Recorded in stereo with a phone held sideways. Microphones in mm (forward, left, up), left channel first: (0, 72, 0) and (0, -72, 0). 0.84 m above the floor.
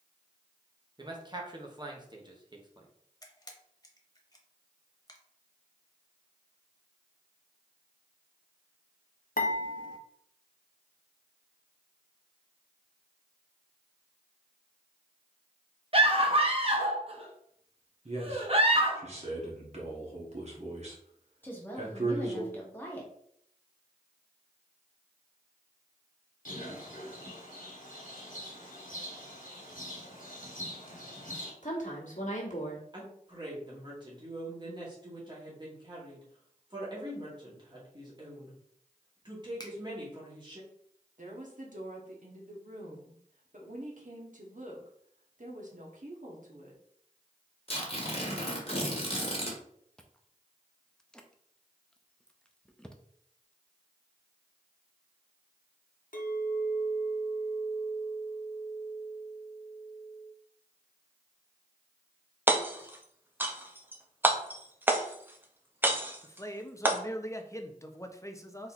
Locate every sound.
1.0 s a man speaking: 30° right (ahead or behind), 1.0 m
3.2 s a camera shutter: 25° left (ahead or behind), 0.8 m
9.4 s dishes clattering: 70° left (ahead or behind), 0.7 m
15.9 s a scream: 40° right (ahead or behind), 1.1 m
18.1 s a man speaking: 50° right (ahead or behind), 1.4 m
21.4 s a woman speaking: 15° left (ahead or behind), 1.6 m
26.4 s a bird: 65° left (ahead or behind), 1.7 m
31.6 s a woman speaking: 60° left (ahead or behind), 1.5 m
32.9 s a woman speaking: 30° right (ahead or behind), 1.9 m
39.6 s a finger snap: 30° left (ahead or behind), 0.8 m
41.2 s a woman speaking: 60° right (ahead or behind), 1.4 m
47.7 s tearing paper: 45° left (ahead or behind), 1.4 m
50.0 s chewing: 5° left (ahead or behind), 0.5 m
56.1 s a clink: 75° left (ahead or behind), 1.1 m
62.5 s hammering: 15° right (ahead or behind), 0.6 m
66.2 s a man speaking: 20° left (ahead or behind), 0.6 m